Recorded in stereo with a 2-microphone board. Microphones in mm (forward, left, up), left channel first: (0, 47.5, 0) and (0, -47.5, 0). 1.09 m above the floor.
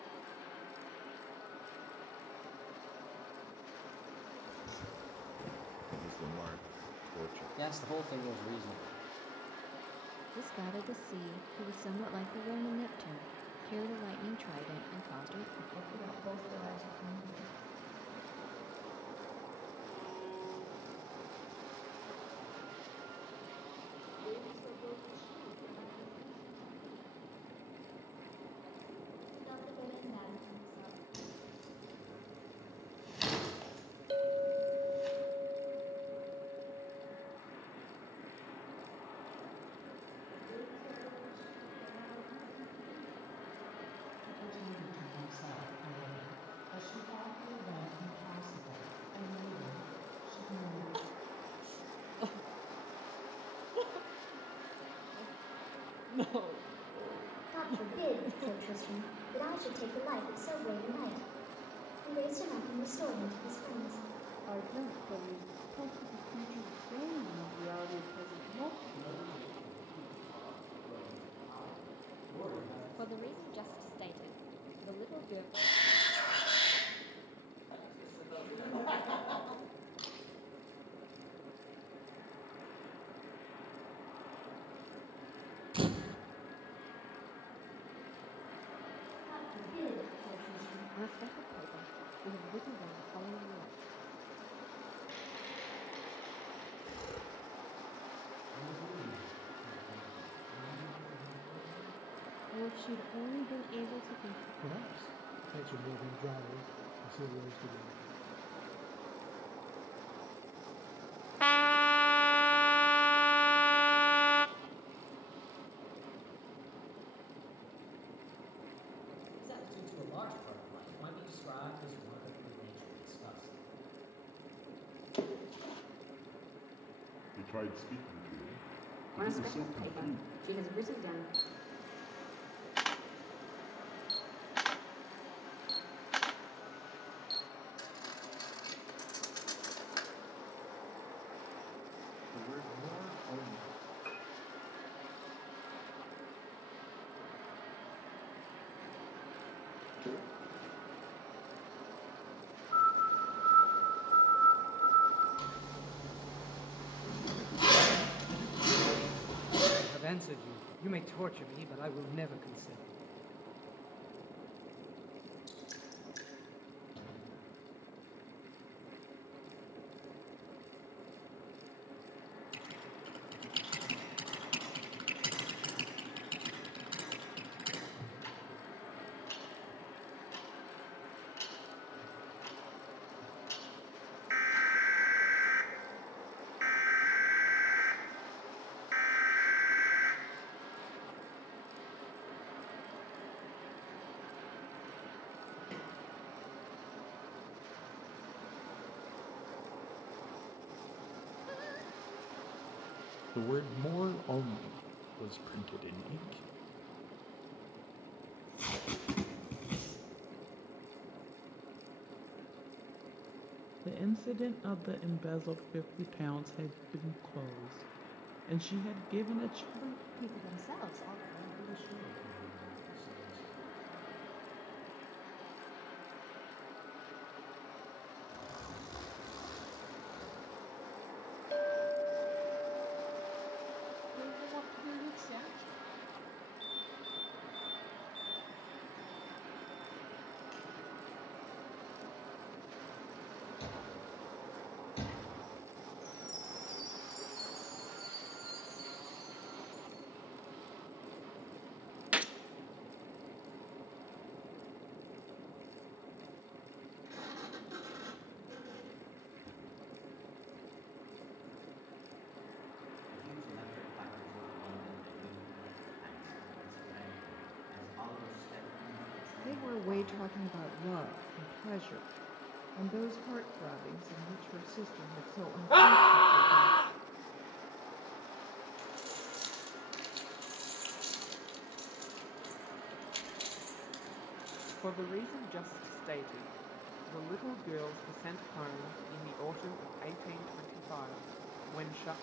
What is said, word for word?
It was the Mark portrait. Yes, the whole thing was reasonable. This god of the sea, who was somewhat like the Roman Neptune, carried a lightning trident and caused earthquakes. Throughout both the lives of Guinevere. No. God forbid, said Tristram, that I should take the life of so brave a knight. He raised him up and restored him to his friends. I cannot tell you how to the creature drain of reality at present, not meditate on his past realm of power. For the reason just stated, the little girl... On a scrap of paper, we have written down the following words. Oh, if she'd only been able to complete... Perhaps, answered Morgan dryly, as he arose to go. This attitude to a large part of life might be described as one of the good nature disgust. He tried speaking to him. On a scrap of paper, she has written down... The word more only. I have answered you. You may torture me, but I will never consent. The word more only was printed in ink. The incident of the embezzled fifty pounds had been closed, and she had given a check. The people themselves all claimed to be sure. What to do with Sancho? They were away talking about love and pleasure, and those heart-throbbings in which her sister had so unfortunately been. For the reason just stated, the little girls were sent home in the autumn of eighteen twenty-five, when shut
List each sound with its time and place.
4.5 s footsteps: 45° left (ahead or behind), 1.4 m; by 6.9 s 20° right (ahead or behind), 1.6 m
5.9 s a man speaking: 20° right (ahead or behind), 0.8 m
7.6 s a man speaking: 45° left (ahead or behind), 1.5 m
10.3 s a woman speaking: 10° right (ahead or behind), 0.9 m
15.7 s a woman speaking: 35° right (ahead or behind), 6.5 m
19.9 s a violin: 15° left (ahead or behind), 6 m
24.1 s a woman speaking: 35° left (ahead or behind), 4 m
29.4 s a woman speaking: 65° left (ahead or behind), 6 m
31.1 s a whoosh: centre (ahead or behind), 6 m
34.1 s a clink: 65° right (ahead or behind), 2 m
40.4 s a woman speaking: 50° left (ahead or behind), 6 m
44.2 s a woman speaking: 55° left (ahead or behind), 6.5 m
50.9 s crying: 85° right, 0.8 m
57.5 s a woman speaking: 30° left (ahead or behind), 4.5 m
64.5 s a woman speaking: 25° right (ahead or behind), 1.8 m
68.8 s a man speaking: 70° left (ahead or behind), 9 m
73.0 s a woman speaking: 65° left (ahead or behind), 1.2 m
75.5 s a shout: 75° left (ahead or behind), 3 m
77.7 s laughter: 65° left (ahead or behind), 1.4 m
80.0 s a camera shutter: 65° left (ahead or behind), 4 m
85.7 s a camera shutter: 65° right (ahead or behind), 0.7 m
89.3 s a woman speaking: 20° left (ahead or behind), 10 m
91.0 s a woman speaking: 40° left (ahead or behind), 1.1 m
95.1 s a rattle: 25° left (ahead or behind), 9 m
96.8 s breathing: 60° left (ahead or behind), 1.2 m
98.5 s a man speaking: 15° right (ahead or behind), 7.5 m
102.5 s a woman speaking: 60° left (ahead or behind), 1.4 m
104.6 s a man speaking: 60° right (ahead or behind), 1.2 m
111.4 s a trumpet: 15° left (ahead or behind), 0.6 m
119.4 s a man speaking: 60° left (ahead or behind), 4.5 m
125.1 s a splash: 75° left (ahead or behind), 2.5 m
127.4 s a man speaking: 15° left (ahead or behind), 1.8 m
129.2 s a woman speaking: 40° right (ahead or behind), 2.5 m
131.3 s a camera shutter: centre (ahead or behind), 0.6 m
137.8 s cutlery clinking: 45° left (ahead or behind), 1.3 m
142.3 s a man speaking: 5° right (ahead or behind), 2 m
144.1 s a piano: 15° left (ahead or behind), 1.0 m
150.0 s a splash: 15° right (ahead or behind), 8.5 m
152.7 s a siren: 85° left, 9 m; by 155.3 s 80° left, 12.5 m
155.4 s a zipper: 60° left (ahead or behind), 9 m
159.8 s a man speaking: 15° left (ahead or behind), 1.3 m
165.5 s dripping: 45° left (ahead or behind), 5.5 m
166.9 s a cupboard door: 75° left (ahead or behind), 9.5 m
172.5 s writing: 65° right (ahead or behind), 5.5 m
177.9 s ticking: 30° left (ahead or behind), 4.5 m
184.3 s an alarm: 30° right (ahead or behind), 1.7 m
195.7 s a snare drum: 5° left (ahead or behind), 7.5 m
201.5 s singing: 5° left (ahead or behind), 1.8 m
203.3 s a man speaking: 70° left (ahead or behind), 0.9 m
208.3 s tape being pulled: 20° left (ahead or behind), 3 m
213.8 s a woman speaking: 10° right (ahead or behind), 0.8 m
219.7 s a woman speaking: 30° left (ahead or behind), 1.7 m
221.3 s a man speaking: 85° left, 6.5 m
228.3 s a zipper: 50° left (ahead or behind), 2.5 m
231.5 s a clink: 30° left (ahead or behind), 1.0 m
234.2 s a woman speaking: 45° right (ahead or behind), 1.8 m
236.6 s an alarm: 5° right (ahead or behind), 9 m
243.6 s an alarm clock: 80° left, 7 m
246.0 s a chime: 30° left (ahead or behind), 6.5 m
252.1 s a gunshot: 15° right (ahead or behind), 0.7 m
257.1 s a sliding door: 35° right (ahead or behind), 1.2 m
263.1 s a man speaking: 20° right (ahead or behind), 9.5 m
269.4 s a woman speaking: 10° left (ahead or behind), 1.0 m
275.7 s a scream: 60° left (ahead or behind), 0.6 m
278.8 s keys jangling: 80° right, 2.5 m
284.8 s a woman speaking: 20° left (ahead or behind), 1.1 m